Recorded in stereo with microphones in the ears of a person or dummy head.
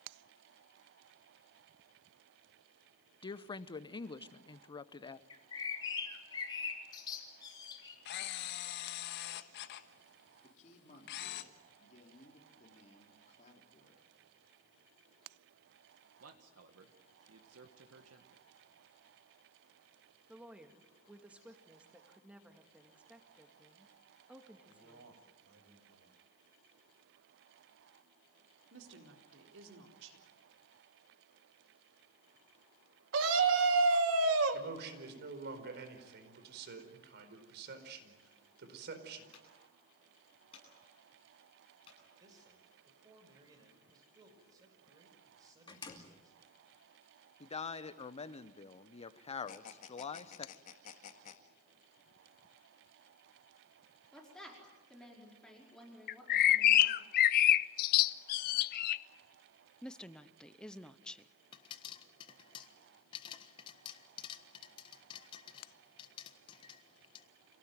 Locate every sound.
3.2 s a woman speaking: 30° left (ahead or behind), 0.8 m
5.3 s a bird: 25° left (ahead or behind), 3.5 m
8.1 s a camera shutter: 65° left (ahead or behind), 1.2 m
10.4 s a man speaking: 45° left (ahead or behind), 4 m
16.2 s a man speaking: 85° right, 1.7 m
20.3 s a woman speaking: 5° right (ahead or behind), 2 m
24.7 s a man speaking: 90° right, 7 m
28.7 s a woman speaking: 75° right (ahead or behind), 4 m
33.1 s a scream: 75° right (ahead or behind), 2 m
34.5 s a man speaking: 60° right (ahead or behind), 4.5 m
39.3 s a clunk: 35° left (ahead or behind), 10 m
42.0 s a man speaking: 20° right (ahead or behind), 5.5 m
45.7 s a door slam: 25° left (ahead or behind), 2.5 m
47.4 s a man speaking: 35° left (ahead or behind), 1.1 m
49.5 s a squeak: 45° left (ahead or behind), 1.7 m
54.1 s a woman speaking: 5° left (ahead or behind), 5 m
56.1 s a bird: 55° left (ahead or behind), 0.6 m
59.8 s a woman speaking: 5° left (ahead or behind), 0.8 m
61.5 s a pop: 30° left (ahead or behind), 1.5 m